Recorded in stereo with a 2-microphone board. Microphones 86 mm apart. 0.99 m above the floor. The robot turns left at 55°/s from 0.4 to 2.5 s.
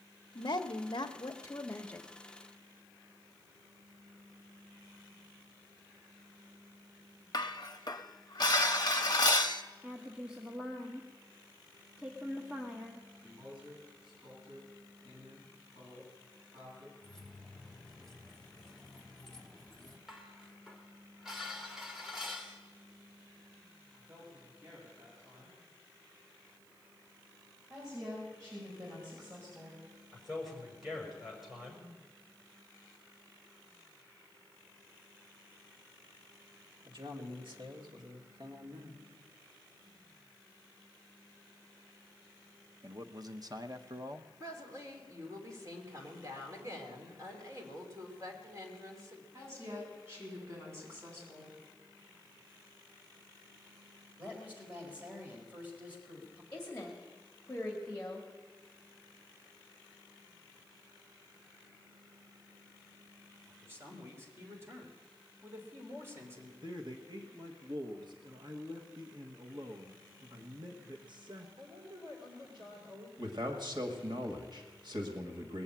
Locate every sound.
0.3 s a woman speaking: 105° left, 1.0 m; by 2.1 s 10° left, 1.0 m
7.3 s dishes clattering: 50° left (ahead or behind), 0.8 m
9.8 s a woman speaking: 10° right (ahead or behind), 1.3 m
13.2 s a man speaking: 70° right (ahead or behind), 9.5 m
17.0 s keys jangling: 5° left (ahead or behind), 1.5 m
20.1 s dishes clattering: 5° right (ahead or behind), 2.0 m
23.9 s a man speaking: 30° right (ahead or behind), 7.5 m
27.7 s a woman speaking: 40° right (ahead or behind), 6.5 m
30.1 s a man speaking: 5° right (ahead or behind), 6 m
36.9 s a man speaking: 75° right (ahead or behind), 2 m
42.8 s a man speaking: 45° right (ahead or behind), 0.8 m
44.4 s a woman speaking: 40° right (ahead or behind), 3 m
49.3 s a woman speaking: 30° right (ahead or behind), 9 m
54.2 s a woman speaking: 20° right (ahead or behind), 4 m
56.5 s a woman speaking: 15° left (ahead or behind), 2.5 m
63.5 s a man speaking: 30° right (ahead or behind), 3.5 m
66.6 s a man speaking: 60° right (ahead or behind), 1.2 m
71.6 s a woman speaking: 75° right (ahead or behind), 3.5 m
73.2 s a man speaking: 60° right (ahead or behind), 1.8 m